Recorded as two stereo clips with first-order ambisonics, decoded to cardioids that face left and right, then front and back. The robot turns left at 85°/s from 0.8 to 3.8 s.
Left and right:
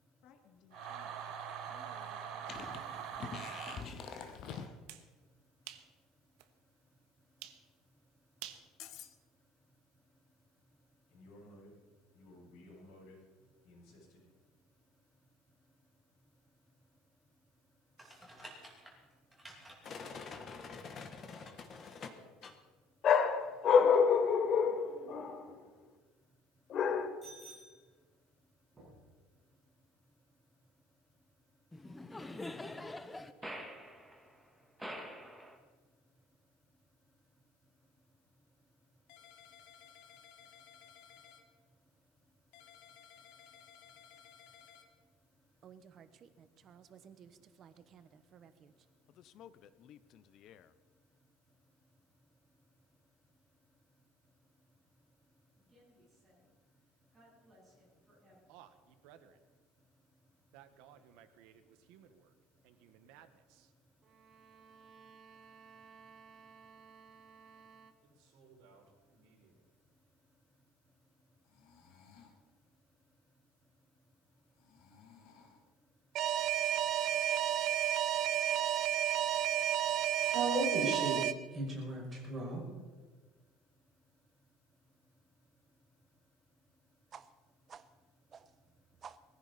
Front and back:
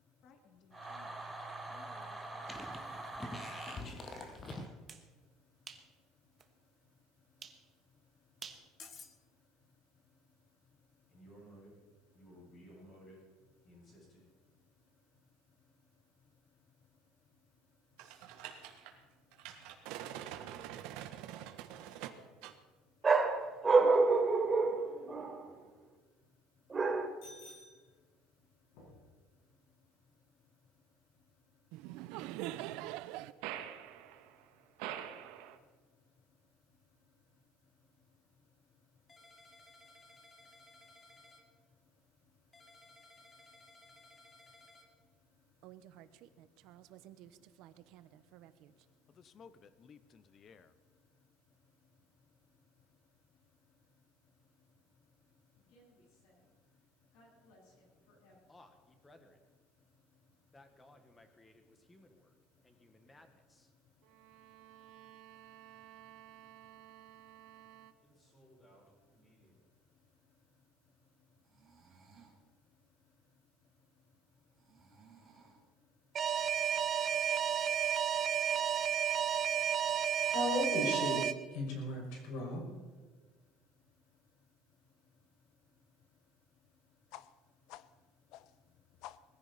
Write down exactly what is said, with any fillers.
And your motive, your real motive, he insisted. Owing to hard treatment, Charles was induced to fly to Canada for refuge. But the smoke of it leaped into the air. Again we say, God bless him forever. Ah, ye brethren, that God whom I created was human work and human madness. It sold out immediately. How old is she? Interrupted Rob.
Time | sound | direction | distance
0.2 | a woman speaking | 50° left | 2 m
2.5 | footsteps | 90° left | 1.5 m
4.9 | a finger snap | 105° right | 1.1 m
8.8 | cutlery clinking | 60° left | 1.0 m
11.1 | a man speaking | 55° left | 8 m
18.0 | typing on a keyboard | 175° right | 2.5 m
19.9 | a rattle | 155° left | 1.3 m
23.0 | a dog barking | 115° left | 1.3 m
27.2 | a bicycle bell | 10° right | 5.5 m
28.7 | knocking | 15° right | 9 m
31.7 | laughter | 175° left | 0.7 m
33.4 | a gunshot | 175° right | 1.4 m
39.1 | a ringtone | 75° left | 1.9 m
45.6 | a woman speaking | 145° right | 1.0 m
49.1 | a man speaking | 55° left | 0.6 m
55.6 | a woman speaking | 10° right | 9.5 m
58.5 | a man speaking | 75° right | 1.4 m
64.0 | a violin | 150° right | 0.8 m
68.0 | a man speaking | 75° right | 6 m
71.4 | snoring | 105° left | 3.5 m
76.2 | an alarm | 120° right | 0.7 m
80.3 | a woman speaking | 20° right | 6 m
87.1 | a whoosh | 25° right | 0.5 m